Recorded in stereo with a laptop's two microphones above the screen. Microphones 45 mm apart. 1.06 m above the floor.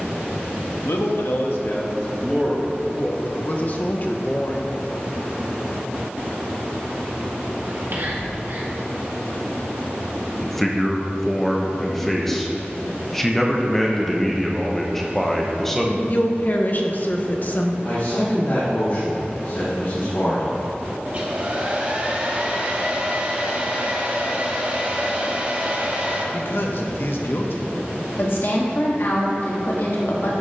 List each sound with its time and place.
0.8 s a man speaking: 80° left, 1.1 m; by 2.7 s 15° left (ahead or behind), 1.7 m
2.9 s a woman speaking: 40° left (ahead or behind), 0.9 m
7.7 s whispering: 60° right (ahead or behind), 3 m
10.4 s a man speaking: 5° left (ahead or behind), 0.7 m
16.1 s a woman speaking: 45° left (ahead or behind), 1.0 m
17.8 s a man speaking: 60° left (ahead or behind), 2.5 m
21.1 s a hair dryer: 40° right (ahead or behind), 1.3 m
26.3 s a man speaking: 60° left (ahead or behind), 0.9 m
28.2 s a woman speaking: 60° left (ahead or behind), 1.7 m